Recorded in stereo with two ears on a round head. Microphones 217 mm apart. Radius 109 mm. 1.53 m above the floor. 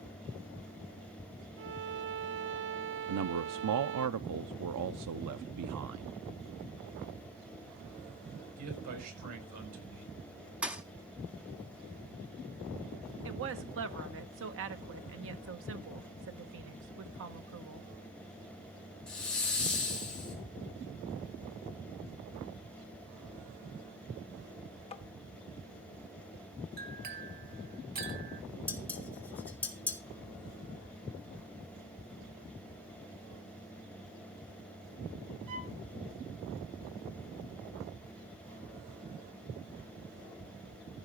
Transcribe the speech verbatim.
A number of small articles were also left behind. Give thy strength unto me. It was clever of it, so adequate and yet so simple, said the Phoenix with calm approval.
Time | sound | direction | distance
1.6 | a violin | 50° right (ahead or behind) | 0.6 m
3.1 | a man speaking | 70° right (ahead or behind) | 0.6 m
8.6 | a man speaking | 75° right (ahead or behind) | 5.5 m
10.6 | a thud | 5° right (ahead or behind) | 1.1 m
13.2 | a woman speaking | 55° right (ahead or behind) | 1.4 m
19.1 | a hiss | 5° left (ahead or behind) | 4 m
24.9 | tapping | 25° left (ahead or behind) | 1.2 m
26.8 | a clink | 40° right (ahead or behind) | 2 m
28.7 | dishes clattering | 10° left (ahead or behind) | 1.9 m
35.5 | a violin | 85° right | 8.5 m